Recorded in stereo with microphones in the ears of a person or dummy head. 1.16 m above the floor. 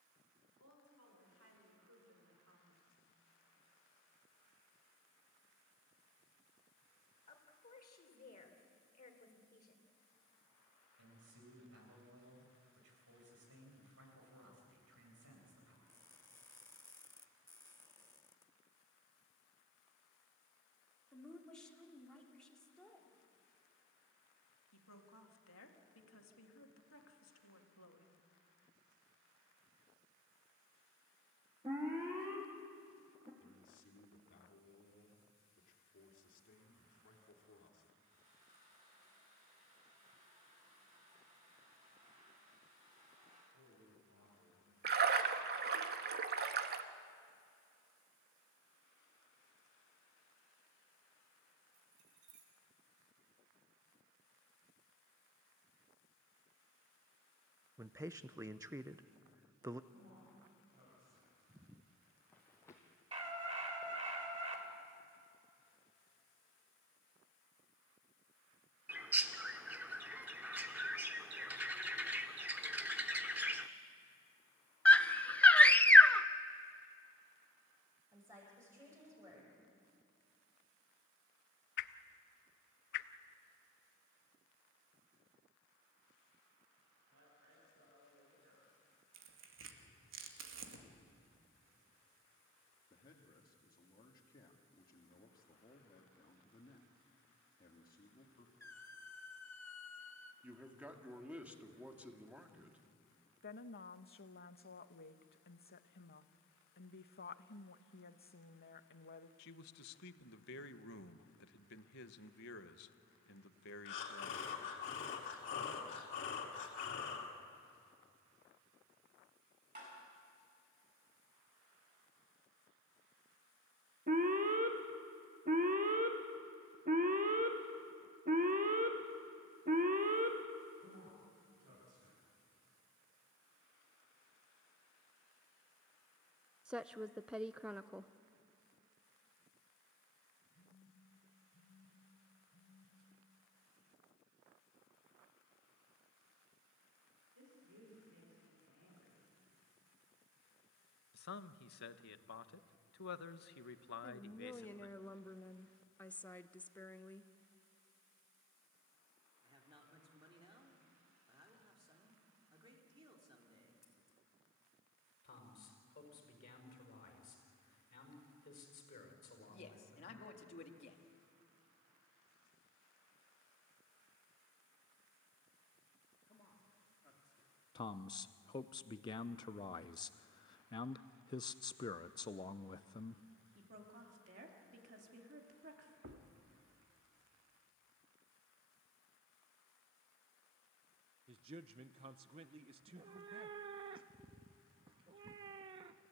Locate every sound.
0.6 s a woman speaking: 85° right, 5.5 m; by 2.9 s 75° right (ahead or behind), 3.5 m
7.3 s a woman speaking: 30° left (ahead or behind), 3.5 m
11.0 s a man speaking: 85° right, 5 m
15.9 s crushing: 15° left (ahead or behind), 1.1 m
21.1 s a woman speaking: 5° left (ahead or behind), 3.5 m
24.7 s a woman speaking: 75° left (ahead or behind), 2 m
31.6 s an alarm: 20° right (ahead or behind), 2.5 m
33.4 s a man speaking: 50° left (ahead or behind), 2.5 m
38.0 s sawing: 30° right (ahead or behind), 8 m
43.5 s a man speaking: 80° right, 7 m
44.8 s a splash: 50° right (ahead or behind), 1.1 m
51.7 s keys jangling: 90° right, 3.5 m
57.8 s a man speaking: 10° right (ahead or behind), 0.7 m
59.9 s a man speaking: 40° right (ahead or behind), 8 m
61.5 s footsteps: 20° right (ahead or behind), 1.2 m; by 62.8 s 15° left (ahead or behind), 2.5 m
63.1 s a scream: 25° right (ahead or behind), 4.5 m
68.9 s a bird: 10° right (ahead or behind), 1.0 m
74.8 s a scream: 5° left (ahead or behind), 0.7 m
78.1 s a woman speaking: 15° right (ahead or behind), 6.5 m
81.8 s a whoosh: 60° left (ahead or behind), 0.8 m
87.1 s a man speaking: 70° right (ahead or behind), 6.5 m
89.1 s tearing paper: 70° right (ahead or behind), 2.5 m
92.9 s a man speaking: 30° left (ahead or behind), 2 m
98.6 s a squeak: 15° left (ahead or behind), 0.9 m
100.4 s a man speaking: 5° right (ahead or behind), 2 m
103.4 s a woman speaking: 50° left (ahead or behind), 0.8 m
109.4 s a man speaking: 60° left (ahead or behind), 0.9 m
113.8 s breathing: 40° left (ahead or behind), 3 m
119.8 s tapping: 35° right (ahead or behind), 7 m
124.1 s an alarm: 40° right (ahead or behind), 1.4 m
130.8 s a man speaking: 50° right (ahead or behind), 7.5 m
136.7 s a woman speaking: 5° right (ahead or behind), 0.6 m
140.5 s a phone buzzing: 30° left (ahead or behind), 3 m
147.3 s a woman speaking: 85° right, 4.5 m
151.1 s a man speaking: 70° left (ahead or behind), 0.7 m
154.0 s a woman speaking: 5° left (ahead or behind), 1.0 m
159.4 s a man speaking: 20° right (ahead or behind), 3.5 m
163.8 s scissors: centre (ahead or behind), 6.5 m
165.2 s a man speaking: 35° left (ahead or behind), 5.5 m
169.5 s a man speaking: 40° left (ahead or behind), 1.7 m
176.3 s a man speaking: 20° left (ahead or behind), 3 m
177.8 s a man speaking: 25° left (ahead or behind), 0.6 m
183.6 s a woman speaking: 50° right (ahead or behind), 2.5 m
186.0 s a thud: 65° right (ahead or behind), 1.1 m
191.3 s a man speaking: 30° right (ahead or behind), 0.7 m
192.8 s a cat meowing: 35° right (ahead or behind), 0.6 m